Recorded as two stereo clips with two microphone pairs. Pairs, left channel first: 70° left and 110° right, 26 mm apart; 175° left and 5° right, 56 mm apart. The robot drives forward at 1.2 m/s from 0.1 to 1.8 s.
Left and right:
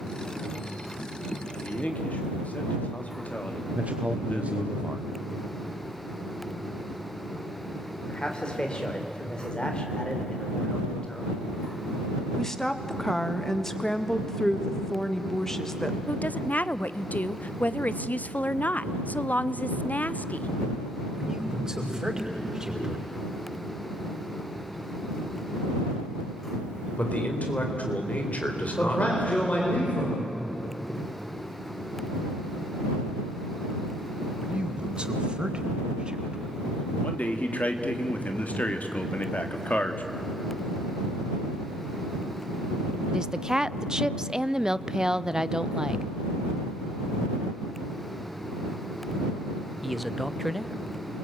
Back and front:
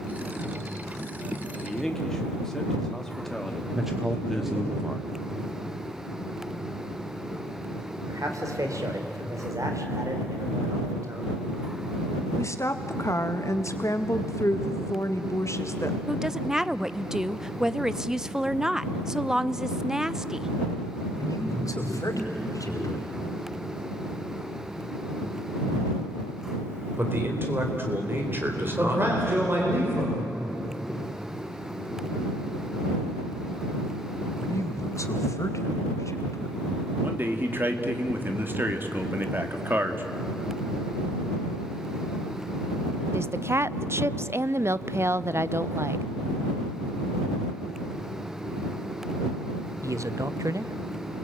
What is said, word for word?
Evening King Center's Hospitality. Metropolitan Museum of Art. Perhaps a space shortage. Missus Ash added in a more helpful tone. We stopped the car and scrambled through the thorny bushes that... It doesn't matter what you do, whether it's useful or not, so long as it's nasty. So Fergie, but the intellectual nature does not... Perhaps Joe might leave from them. You look so furtive. One day he tried taking with him the stereoscope and a pack of cards. It is the cat, the chips, and the milk pail that I don't like. He is a doctrinaire.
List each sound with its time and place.
1.5 s a man speaking: 85° left, 2 m; by 4.8 s 90° left, 2 m
3.8 s a man speaking: 90° right, 1.0 m
8.1 s a man speaking: 15° left, 4 m
12.4 s a woman speaking: 145° left, 1.9 m
16.1 s a woman speaking: 75° left, 0.7 m
21.2 s a man speaking: 175° right, 5.5 m
27.0 s a man speaking: 45° left, 4.5 m
28.8 s a man speaking: 40° left, 5.5 m
34.4 s a man speaking: 160° right, 2.5 m
37.0 s a man speaking: 45° left, 2.5 m
43.1 s a woman speaking: 45° right, 0.6 m
49.8 s a man speaking: 25° right, 0.7 m